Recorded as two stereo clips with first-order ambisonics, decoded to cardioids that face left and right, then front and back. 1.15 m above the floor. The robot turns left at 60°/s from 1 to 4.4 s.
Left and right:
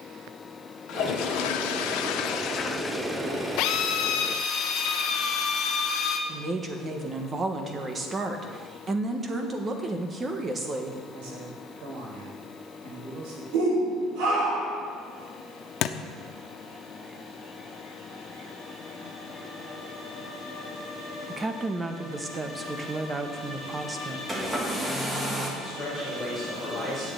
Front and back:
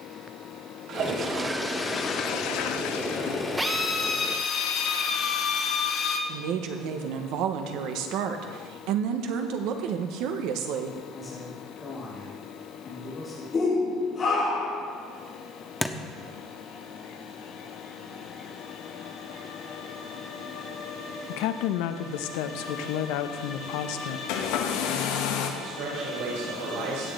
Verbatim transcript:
The Major gave an involuntary start and then turned to look at him curiously. I said, go on, and we will see. Ooh, ah! The captain mounted the steps which led out from the postern. Stretched away to the horizon.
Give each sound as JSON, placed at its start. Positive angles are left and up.
{"t": 0.9, "sound": "a toilet flushing", "azimuth_deg": 130, "distance_m": 0.7}
{"t": 3.6, "sound": "a drill", "azimuth_deg": 95, "distance_m": 1.2}
{"t": 6.3, "sound": "a woman speaking", "azimuth_deg": -160, "distance_m": 1.1}
{"t": 11.1, "sound": "a man speaking", "azimuth_deg": -75, "distance_m": 5.0}
{"t": 13.5, "sound": "a shout", "azimuth_deg": -70, "distance_m": 4.5}
{"t": 15.8, "sound": "a thud", "azimuth_deg": 90, "distance_m": 0.7}
{"t": 21.3, "sound": "a woman speaking", "azimuth_deg": -15, "distance_m": 0.9}
{"t": 24.3, "sound": "a hair dryer", "azimuth_deg": -10, "distance_m": 1.5}
{"t": 25.6, "sound": "a man speaking", "azimuth_deg": 180, "distance_m": 4.0}